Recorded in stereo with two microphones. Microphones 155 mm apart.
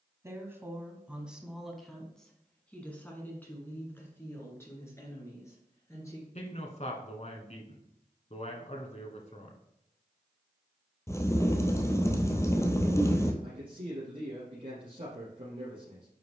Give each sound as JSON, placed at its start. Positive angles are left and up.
{"t": 0.2, "sound": "a woman speaking", "side_deg": -20, "distance_m": 1.2}
{"t": 6.3, "sound": "a man speaking", "side_deg": 50, "distance_m": 1.7}
{"t": 11.1, "sound": "a crack", "side_deg": 20, "distance_m": 1.0}
{"t": 13.4, "sound": "a man speaking", "side_deg": -55, "distance_m": 3.0}